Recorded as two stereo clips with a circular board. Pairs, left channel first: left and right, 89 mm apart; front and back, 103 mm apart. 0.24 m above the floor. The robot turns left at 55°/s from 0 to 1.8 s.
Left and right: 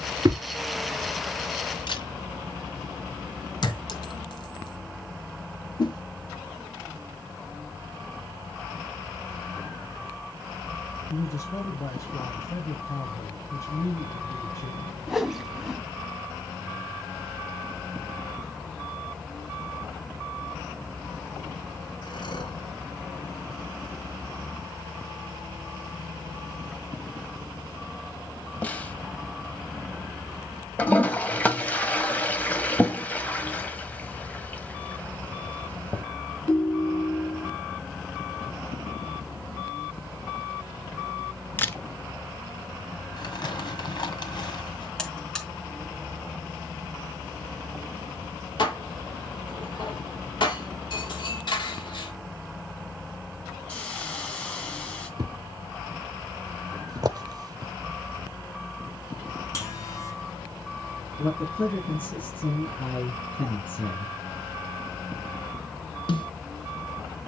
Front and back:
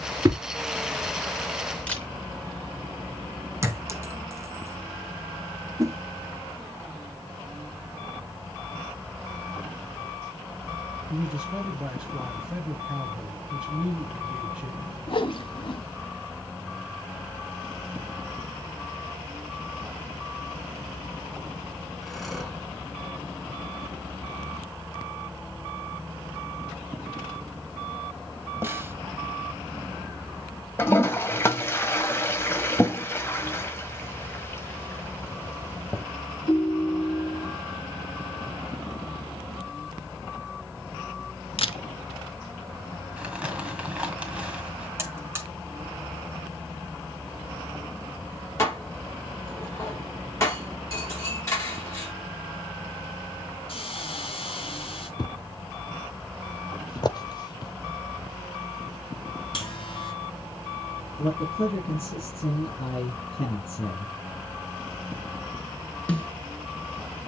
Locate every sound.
0.2 s a thud: 125° right, 2.0 m; by 0.4 s 135° right, 2.0 m
1.9 s a camera shutter: 70° left, 3 m
3.6 s a clink: 120° left, 2 m
5.8 s a whoosh: 125° left, 0.6 m
11.1 s a man speaking: 105° left, 1.5 m
15.1 s a whoosh: 5° right, 0.7 m
22.0 s breathing: 90° left, 1.7 m
28.6 s a snare drum: 145° left, 1.0 m
30.8 s a toilet flushing: 40° left, 1.2 m
36.5 s a ringtone: 25° left, 4 m
41.6 s a camera shutter: 25° left, 0.9 m
43.2 s crumpling: 100° left, 2.5 m
45.0 s a buzzer: 160° left, 1.7 m
48.6 s dishes clattering: 60° left, 3 m
53.7 s a hiss: 15° left, 3 m
55.2 s a thud: 45° right, 0.8 m
59.5 s a buzzer: 40° left, 3.5 m
61.2 s a man speaking: 20° left, 3.5 m
66.1 s a snare drum: 80° left, 1.4 m